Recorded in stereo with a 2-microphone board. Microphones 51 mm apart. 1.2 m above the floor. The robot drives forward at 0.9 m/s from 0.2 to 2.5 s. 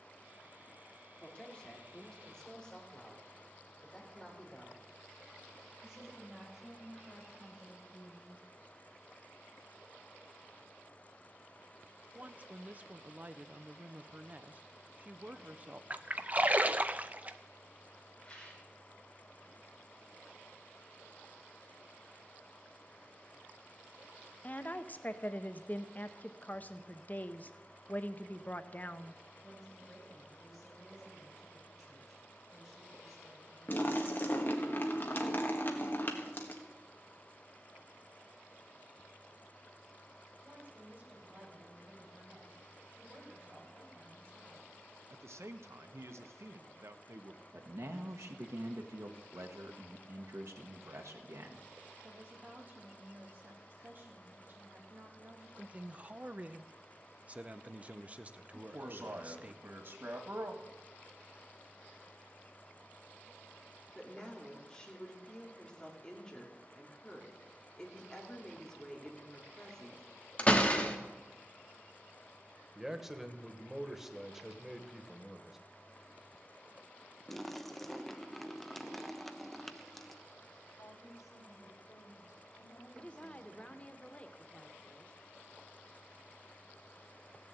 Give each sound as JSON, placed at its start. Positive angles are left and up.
{"t": 1.2, "sound": "a man speaking", "side_deg": 20, "distance_m": 2.5}
{"t": 5.8, "sound": "a woman speaking", "side_deg": -15, "distance_m": 5.0}
{"t": 12.2, "sound": "a woman speaking", "side_deg": -30, "distance_m": 0.6}
{"t": 15.9, "sound": "a splash", "side_deg": -30, "distance_m": 0.5}
{"t": 18.2, "sound": "a rattle", "side_deg": 15, "distance_m": 5.5}
{"t": 24.4, "sound": "a woman speaking", "side_deg": 35, "distance_m": 0.7}
{"t": 29.4, "sound": "a woman speaking", "side_deg": 0, "distance_m": 6.5}
{"t": 33.7, "sound": "a splash", "side_deg": 40, "distance_m": 1.4}
{"t": 40.4, "sound": "a woman speaking", "side_deg": -40, "distance_m": 5.5}
{"t": 45.1, "sound": "a man speaking", "side_deg": -60, "distance_m": 0.8}
{"t": 47.5, "sound": "a man speaking", "side_deg": -70, "distance_m": 1.3}
{"t": 52.0, "sound": "a woman speaking", "side_deg": -45, "distance_m": 2.5}
{"t": 55.6, "sound": "a man speaking", "side_deg": -25, "distance_m": 0.6}
{"t": 58.5, "sound": "a man speaking", "side_deg": -45, "distance_m": 1.7}
{"t": 64.0, "sound": "a woman speaking", "side_deg": 15, "distance_m": 3.0}
{"t": 70.4, "sound": "a door slam", "side_deg": 25, "distance_m": 1.3}
{"t": 72.8, "sound": "a man speaking", "side_deg": -5, "distance_m": 1.1}
{"t": 77.3, "sound": "a splash", "side_deg": 5, "distance_m": 0.7}
{"t": 80.8, "sound": "a woman speaking", "side_deg": 80, "distance_m": 3.0}
{"t": 83.0, "sound": "a woman speaking", "side_deg": 25, "distance_m": 1.0}